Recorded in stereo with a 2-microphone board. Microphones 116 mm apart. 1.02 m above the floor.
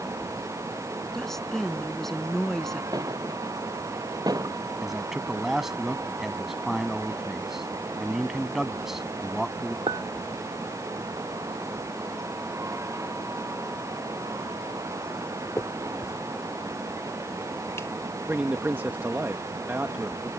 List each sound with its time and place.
1.1 s a woman speaking: 5° left (ahead or behind)
2.9 s a thud: 35° right (ahead or behind)
4.8 s a man speaking: 5° right (ahead or behind)
9.9 s a clink: 55° right (ahead or behind)
15.6 s a finger snap: 25° left (ahead or behind)
18.3 s a man speaking: 15° right (ahead or behind)